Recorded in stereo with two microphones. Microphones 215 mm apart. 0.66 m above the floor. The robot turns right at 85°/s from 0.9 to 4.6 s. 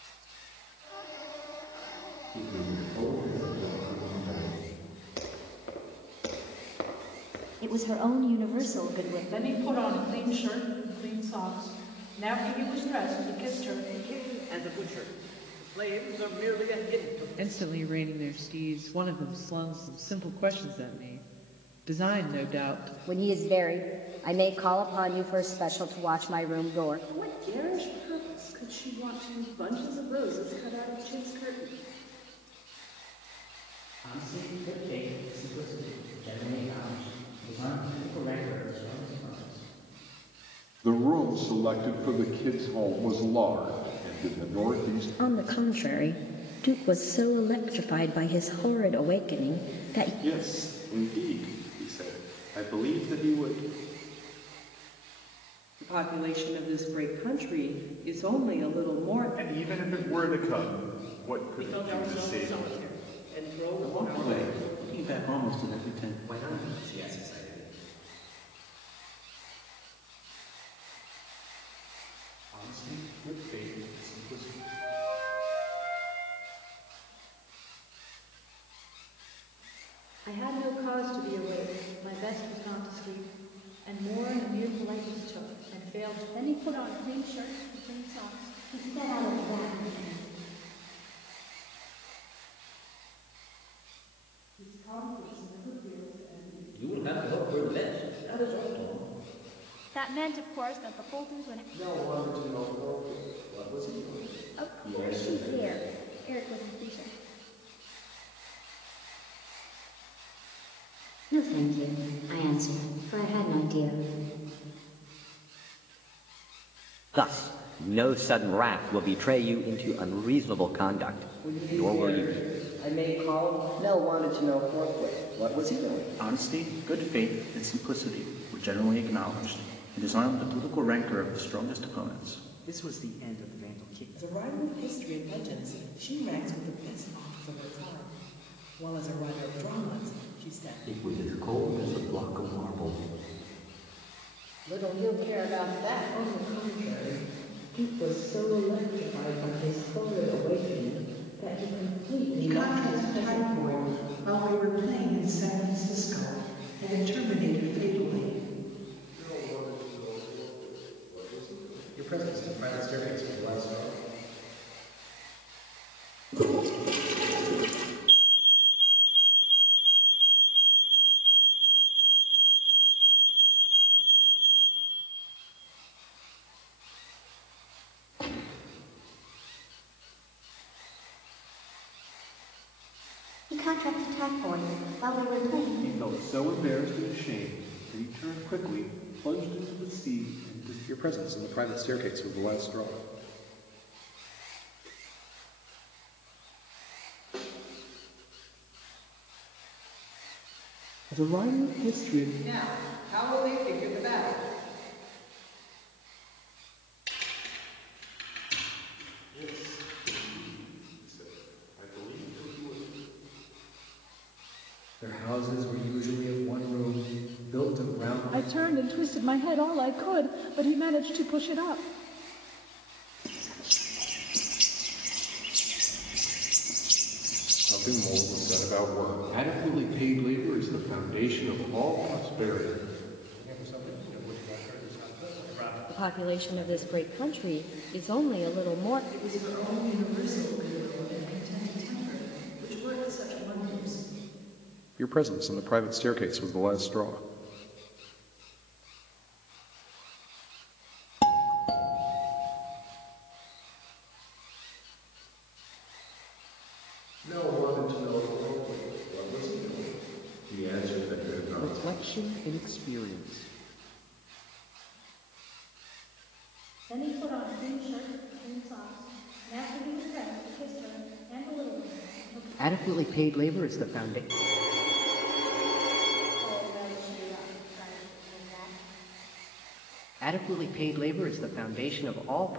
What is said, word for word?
一点点头开始表示光彩。It was her own universal Goodwin. Then he put on a clean shirt and clean socks, and after he was dressed, he kissed her. The king and the butcher. The flames are merely a hint of... Instantly reining their steeds, one of them slung some simple questions at me. Designed, no doubt. When he is buried, I may call upon you for a special to watch my room door. For what garish purpose could she want two bunches of roses cut out of chintz curtain? Honesty, good faith, simplicity, generally acknowledged. Designed to keep a record of the stories of others. The room selected for the kids' home was large and in the northeast. On the contrary, Duke was so electrified by his horrid awakening that he... Yes, indeed, he said. I believe that he would. The population of this great country is only a little more... And even if it were to come, what could it do to save it? And drove on our way, looking back almost in every tent. Why not? She asked excitedly. Honesty, good faith, simplicity. I had no cause to be awake. My best was not to sleep, and more and a mere politeness took, and failed. Then he put on a clean shirt and clean socks. He set out of the back again. His confidence never failed to envy. You will have to hope for the best. That is all, Tom. That meant, of course, that the Fultons would... No one to know what was he doing. Of course she's here. Eric was impatient. No, thank you, I answered, for I had an idea. Thus, no sudden wrath will betray you into unreasonable conduct, nor will you... I may call. Nell wanted to know forthwith. What was he doing? Honesty, good faith, and simplicity were generally acknowledged, and disarmed the political rancor of the strongest opponents. This was the end of the Vandal King. As a writer of history and legends, she ranks with the best authors of her time. While as a writer of dramas, she said, it was as cold as a block of marble. Little he'll care about that. On the contrary, Duke was so electrified by his horrid awakening that he completely lost his typewriter while we were playing in San Francisco, and it terminated fatally. Your presence in the private staircase was the last straw. Contract to type for you while we were playing. He felt so embarrassed and ashamed that he turned quickly, plunged into the sea, and dis- Your presence in the private staircase was the last straw. As a writer of history... Now, how will they figure the battle? Their houses were usually of one room, built of ground. I turned and twisted my head all I could, but he managed to push it up. Something more was said about work. Adequately paid labor is the foundation of all prosperity. The population of this great country is only a little more. It was her own universal goodwill and contented temper which worked such wonders. Your presence in the private staircase was the last straw. Nell wanted to know what was he doing. He answered that good enough. Reflection and experience. Then he put on a clean shirt, clean socks, and after he was dressed, he kissed her and the little one. Adequately paid labor is the foundation. Adequately paid labor is the foundation of all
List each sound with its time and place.
2.3 s a man speaking: 175° right, 6.5 m; by 4.5 s 10° left, 6.5 m
5.2 s footsteps: 70° left (ahead or behind), 3.5 m; by 7.5 s 50° left (ahead or behind), 2.5 m
7.6 s a woman speaking: 25° right (ahead or behind), 1.4 m
9.3 s a woman speaking: 5° left (ahead or behind), 4 m
13.9 s a man speaking: 5° right (ahead or behind), 1.8 m
15.6 s a man speaking: 60° right (ahead or behind), 1.9 m
17.4 s a woman speaking: 40° right (ahead or behind), 0.7 m
23.1 s a woman speaking: 15° right (ahead or behind), 0.5 m
27.1 s a woman speaking: 60° right (ahead or behind), 2.5 m
34.0 s a man speaking: 25° left (ahead or behind), 4.5 m
40.8 s a man speaking: 20° right (ahead or behind), 1.3 m
45.2 s a woman speaking: 40° left (ahead or behind), 0.7 m
50.2 s a man speaking: 5° right (ahead or behind), 1.6 m
55.8 s a woman speaking: 45° right (ahead or behind), 1.5 m
59.4 s a man speaking: 10° left (ahead or behind), 2.5 m
61.6 s a man speaking: 50° left (ahead or behind), 1.8 m
63.8 s a man speaking: 45° left (ahead or behind), 1.6 m
66.3 s a man speaking: 15° right (ahead or behind), 5.5 m
72.5 s a man speaking: 25° right (ahead or behind), 3.5 m
74.6 s a flute: 30° right (ahead or behind), 4 m
80.2 s a woman speaking: 45° right (ahead or behind), 2.0 m
86.3 s a woman speaking: 40° right (ahead or behind), 1.1 m
88.7 s a woman speaking: 25° left (ahead or behind), 7.5 m
94.6 s a woman speaking: 35° left (ahead or behind), 7 m
96.8 s a man speaking: 50° left (ahead or behind), 3.5 m
100.0 s a woman speaking: 5° left (ahead or behind), 1.0 m
101.7 s a man speaking: 25° right (ahead or behind), 6 m
104.6 s a woman speaking: 45° left (ahead or behind), 0.8 m
111.3 s a woman speaking: 70° left (ahead or behind), 2 m
117.2 s a man speaking: 10° right (ahead or behind), 0.6 m
121.4 s a woman speaking: 20° left (ahead or behind), 2.5 m
123.8 s a man speaking: 25° right (ahead or behind), 1.3 m
126.2 s a man speaking: 10° right (ahead or behind), 1.2 m
132.7 s a man speaking: 15° left (ahead or behind), 1.3 m
134.2 s a woman speaking: 40° left (ahead or behind), 2.5 m
140.9 s a man speaking: 10° right (ahead or behind), 4 m
144.7 s a woman speaking: 20° right (ahead or behind), 2.5 m
146.1 s a woman speaking: 20° left (ahead or behind), 3 m
152.4 s a woman speaking: 70° right (ahead or behind), 7 m
159.1 s a man speaking: 70° left (ahead or behind), 6 m
162.0 s a man speaking: 65° right (ahead or behind), 7 m
166.3 s a toilet flushing: 35° right (ahead or behind), 1.1 m
168.1 s a fire alarm: 45° right (ahead or behind), 2 m
178.2 s a gunshot: 20° left (ahead or behind), 1.2 m
183.5 s a woman speaking: 15° right (ahead or behind), 3 m
185.8 s a man speaking: 10° left (ahead or behind), 1.4 m
190.9 s a man speaking: 50° left (ahead or behind), 1.0 m
197.3 s a snare drum: 5° right (ahead or behind), 2.5 m
201.1 s a woman speaking: 20° right (ahead or behind), 0.7 m
202.4 s a woman speaking: 45° right (ahead or behind), 4 m
207.1 s typing on a keyboard: 55° right (ahead or behind), 4.5 m
209.3 s a man speaking: 25° left (ahead or behind), 4 m
215.0 s a man speaking: 15° left (ahead or behind), 3.5 m
218.3 s a woman speaking: 20° right (ahead or behind), 0.6 m
223.2 s a bird: 5° right (ahead or behind), 1.1 m
227.7 s a man speaking: 40° left (ahead or behind), 1.3 m
229.3 s a man speaking: 25° right (ahead or behind), 2 m
233.3 s a man speaking: 60° right (ahead or behind), 3 m
235.9 s a woman speaking: 20° left (ahead or behind), 0.7 m
239.1 s a woman speaking: 80° right, 7 m
245.0 s a man speaking: centre (ahead or behind), 0.6 m
251.2 s a doorbell: 25° left (ahead or behind), 1.1 m
257.2 s a man speaking: 65° left (ahead or behind), 6 m
261.6 s a man speaking: 20° left (ahead or behind), 0.6 m
266.9 s a woman speaking: centre (ahead or behind), 4 m
272.6 s a man speaking: 15° left (ahead or behind), 0.7 m
274.3 s a violin: 80° right, 6 m
276.4 s a woman speaking: 15° left (ahead or behind), 6 m
280.2 s a man speaking: 5° left (ahead or behind), 0.9 m